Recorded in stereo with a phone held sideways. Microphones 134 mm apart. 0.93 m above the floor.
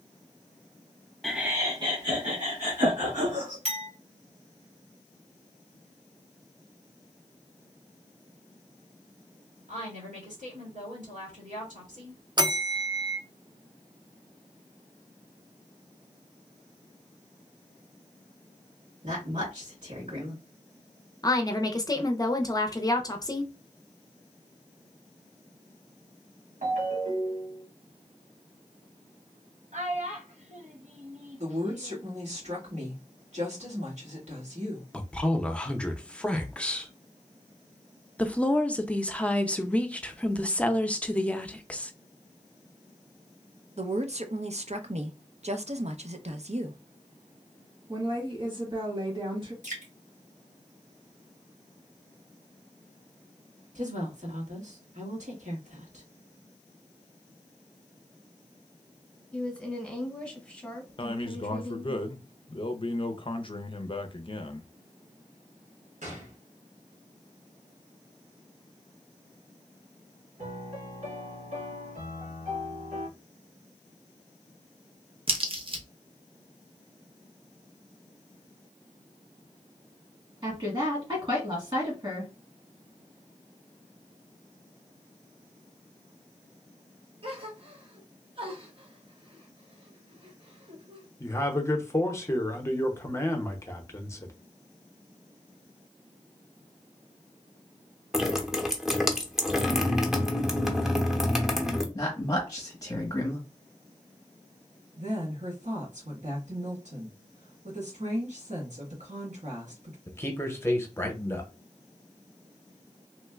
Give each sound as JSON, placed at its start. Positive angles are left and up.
{"t": 1.2, "sound": "laughter", "side_deg": 0, "distance_m": 0.6}
{"t": 3.6, "sound": "a clink", "side_deg": -55, "distance_m": 1.5}
{"t": 9.7, "sound": "a woman speaking", "side_deg": -70, "distance_m": 2.0}
{"t": 12.4, "sound": "a bell", "side_deg": -35, "distance_m": 0.6}
{"t": 19.0, "sound": "a woman speaking", "side_deg": -60, "distance_m": 1.7}
{"t": 21.2, "sound": "a woman speaking", "side_deg": 30, "distance_m": 0.6}
{"t": 26.6, "sound": "a ringtone", "side_deg": -75, "distance_m": 1.6}
{"t": 29.7, "sound": "a child speaking", "side_deg": -60, "distance_m": 0.6}
{"t": 31.4, "sound": "a woman speaking", "side_deg": -60, "distance_m": 1.8}
{"t": 34.9, "sound": "a man speaking", "side_deg": 10, "distance_m": 0.6}
{"t": 38.2, "sound": "a woman speaking", "side_deg": 10, "distance_m": 0.5}
{"t": 43.8, "sound": "a woman speaking", "side_deg": -55, "distance_m": 0.5}
{"t": 47.9, "sound": "a woman speaking", "side_deg": -35, "distance_m": 1.4}
{"t": 49.6, "sound": "dripping", "side_deg": -65, "distance_m": 1.3}
{"t": 53.8, "sound": "a woman speaking", "side_deg": -65, "distance_m": 1.3}
{"t": 59.3, "sound": "a woman speaking", "side_deg": 10, "distance_m": 1.1}
{"t": 61.0, "sound": "a man speaking", "side_deg": 40, "distance_m": 0.5}
{"t": 66.0, "sound": "a gunshot", "side_deg": -65, "distance_m": 1.4}
{"t": 70.4, "sound": "a piano", "side_deg": -70, "distance_m": 2.0}
{"t": 75.3, "sound": "a crack", "side_deg": -45, "distance_m": 0.7}
{"t": 80.4, "sound": "a woman speaking", "side_deg": -45, "distance_m": 1.7}
{"t": 87.2, "sound": "a gasp", "side_deg": -45, "distance_m": 0.8}
{"t": 91.2, "sound": "a man speaking", "side_deg": 20, "distance_m": 0.7}
{"t": 98.1, "sound": "dripping", "side_deg": -5, "distance_m": 0.7}
{"t": 102.0, "sound": "a woman speaking", "side_deg": 30, "distance_m": 0.9}
{"t": 105.0, "sound": "a woman speaking", "side_deg": -70, "distance_m": 1.7}
{"t": 110.1, "sound": "a man speaking", "side_deg": 20, "distance_m": 0.9}